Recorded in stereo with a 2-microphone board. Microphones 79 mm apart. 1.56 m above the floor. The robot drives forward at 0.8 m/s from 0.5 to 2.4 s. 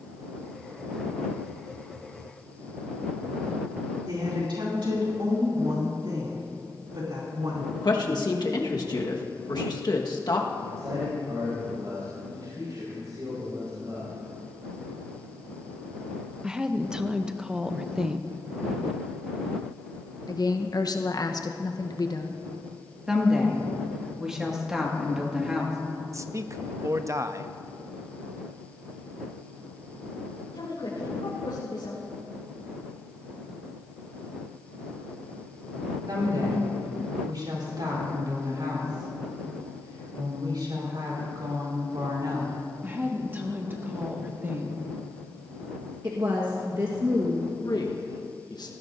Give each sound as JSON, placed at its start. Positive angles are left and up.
{"t": 4.1, "sound": "a woman speaking", "side_deg": -70, "distance_m": 3.0}
{"t": 7.8, "sound": "a woman speaking", "side_deg": 60, "distance_m": 1.5}
{"t": 10.6, "sound": "a man speaking", "side_deg": -65, "distance_m": 5.0}
{"t": 16.4, "sound": "a woman speaking", "side_deg": -10, "distance_m": 0.7}
{"t": 20.3, "sound": "a woman speaking", "side_deg": 55, "distance_m": 1.0}
{"t": 23.1, "sound": "a woman speaking", "side_deg": -10, "distance_m": 2.0}
{"t": 26.1, "sound": "a man speaking", "side_deg": -40, "distance_m": 0.7}
{"t": 30.5, "sound": "a woman speaking", "side_deg": 80, "distance_m": 3.5}
{"t": 36.1, "sound": "a woman speaking", "side_deg": -65, "distance_m": 4.0}
{"t": 42.8, "sound": "a woman speaking", "side_deg": -25, "distance_m": 1.7}
{"t": 46.0, "sound": "a woman speaking", "side_deg": -55, "distance_m": 1.4}
{"t": 47.5, "sound": "a man speaking", "side_deg": 60, "distance_m": 1.2}